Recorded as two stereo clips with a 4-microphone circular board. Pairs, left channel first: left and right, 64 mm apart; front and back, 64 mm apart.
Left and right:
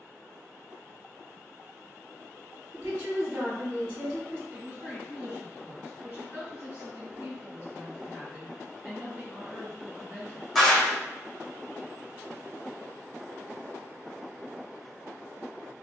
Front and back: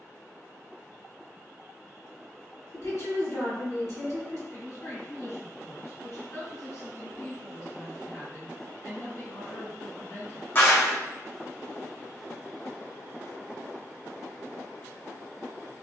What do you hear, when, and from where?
2.7 s a woman speaking: 20° right, 1.8 m
4.5 s a woman speaking: 30° right, 1.9 m
10.6 s a clap: 5° left, 0.8 m